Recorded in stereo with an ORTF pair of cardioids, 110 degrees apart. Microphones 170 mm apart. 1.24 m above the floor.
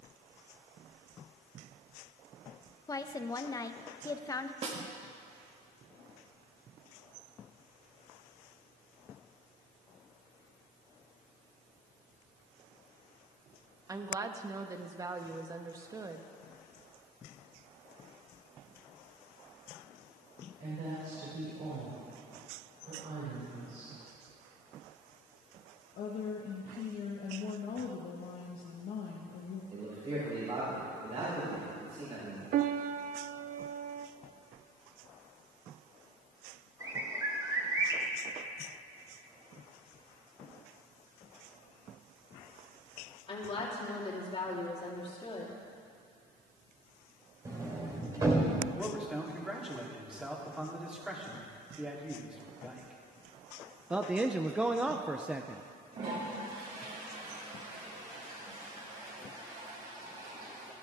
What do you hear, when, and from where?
2.9 s a woman speaking: 20° left, 0.8 m
4.6 s a snare drum: 40° right, 1.8 m
13.9 s a woman speaking: 20° right, 1.2 m
20.6 s a woman speaking: 55° right, 5.5 m
26.0 s a woman speaking: 65° left, 1.4 m
29.7 s a man speaking: 40° right, 5 m
32.5 s a piano: 50° right, 0.5 m
36.8 s a bird: 20° right, 1.8 m
43.3 s a woman speaking: 35° left, 3.5 m
47.5 s a sliding door: 20° right, 2 m
48.8 s a man speaking: 5° right, 3 m
53.9 s a man speaking: 5° right, 0.5 m
55.9 s a toilet flushing: 50° right, 6 m